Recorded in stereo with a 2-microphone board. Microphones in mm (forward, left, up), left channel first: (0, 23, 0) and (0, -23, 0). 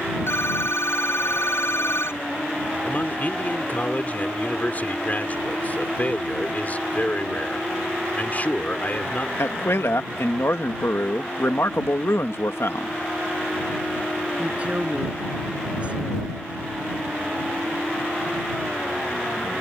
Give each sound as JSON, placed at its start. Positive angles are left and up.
{"t": 0.3, "sound": "a phone ringing", "side_deg": 65}
{"t": 2.9, "sound": "a man speaking", "side_deg": 40}
{"t": 9.4, "sound": "a man speaking", "side_deg": 70}
{"t": 14.4, "sound": "a woman speaking", "side_deg": -25}